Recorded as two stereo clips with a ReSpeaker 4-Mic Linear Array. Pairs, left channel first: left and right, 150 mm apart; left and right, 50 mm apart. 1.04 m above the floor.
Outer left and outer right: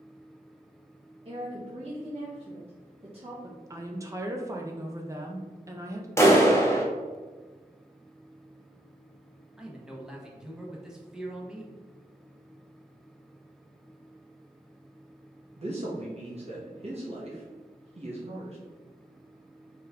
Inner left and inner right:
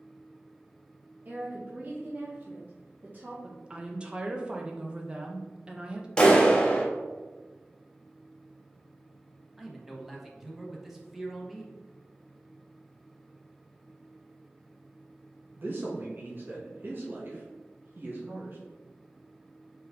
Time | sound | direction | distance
1.2 | a woman speaking | 40° right (ahead or behind) | 1.2 m
3.4 | a woman speaking | 20° right (ahead or behind) | 0.7 m
6.2 | a clap | 15° left (ahead or behind) | 1.1 m
9.6 | a man speaking | 5° right (ahead or behind) | 1.0 m
15.6 | a man speaking | 45° right (ahead or behind) | 1.0 m